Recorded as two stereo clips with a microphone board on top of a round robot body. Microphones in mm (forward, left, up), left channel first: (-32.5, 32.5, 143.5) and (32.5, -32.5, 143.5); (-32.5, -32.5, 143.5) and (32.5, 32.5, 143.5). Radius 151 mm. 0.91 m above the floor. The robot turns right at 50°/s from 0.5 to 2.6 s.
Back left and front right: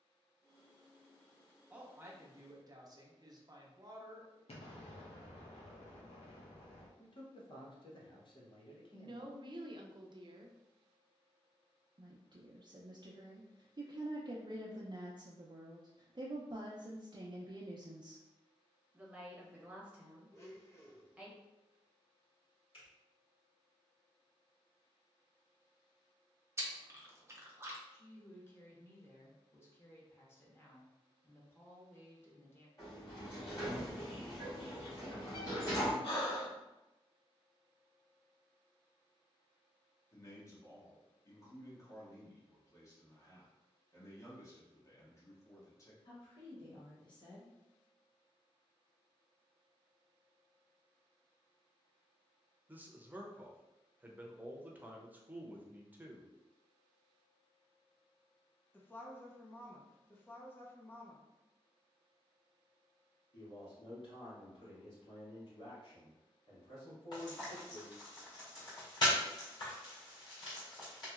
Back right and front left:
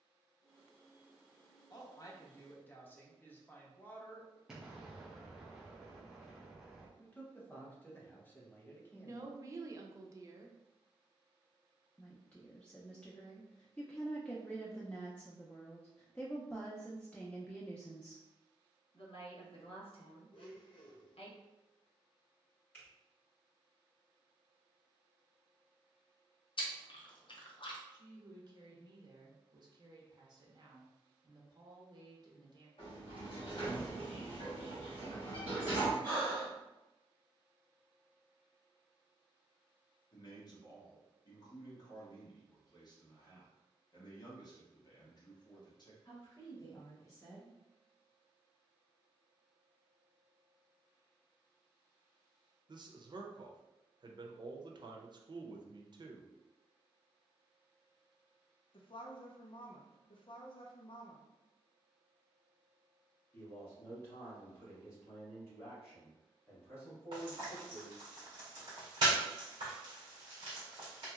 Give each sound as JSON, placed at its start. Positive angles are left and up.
{"t": 1.7, "sound": "a woman speaking", "azimuth_deg": -115, "distance_m": 0.9}
{"t": 4.5, "sound": "an explosion", "azimuth_deg": 130, "distance_m": 0.5}
{"t": 7.0, "sound": "a man speaking", "azimuth_deg": 155, "distance_m": 1.0}
{"t": 8.9, "sound": "a woman speaking", "azimuth_deg": -10, "distance_m": 0.5}
{"t": 12.0, "sound": "a woman speaking", "azimuth_deg": -60, "distance_m": 0.6}
{"t": 18.9, "sound": "a woman speaking", "azimuth_deg": -125, "distance_m": 1.0}
{"t": 20.3, "sound": "a blender", "azimuth_deg": -165, "distance_m": 0.5}
{"t": 22.7, "sound": "a finger snap", "azimuth_deg": 155, "distance_m": 1.9}
{"t": 26.6, "sound": "chewing", "azimuth_deg": -105, "distance_m": 0.7}
{"t": 27.9, "sound": "a woman speaking", "azimuth_deg": 75, "distance_m": 1.1}
{"t": 32.8, "sound": "a sliding door", "azimuth_deg": -170, "distance_m": 1.9}
{"t": 36.0, "sound": "breathing", "azimuth_deg": 155, "distance_m": 1.7}
{"t": 40.1, "sound": "a man speaking", "azimuth_deg": -175, "distance_m": 1.5}
{"t": 46.0, "sound": "a woman speaking", "azimuth_deg": 165, "distance_m": 1.0}
{"t": 52.7, "sound": "a man speaking", "azimuth_deg": 25, "distance_m": 0.7}
{"t": 58.7, "sound": "a woman speaking", "azimuth_deg": -155, "distance_m": 0.7}
{"t": 63.3, "sound": "a man speaking", "azimuth_deg": 160, "distance_m": 1.7}
{"t": 67.1, "sound": "frying", "azimuth_deg": 85, "distance_m": 1.5}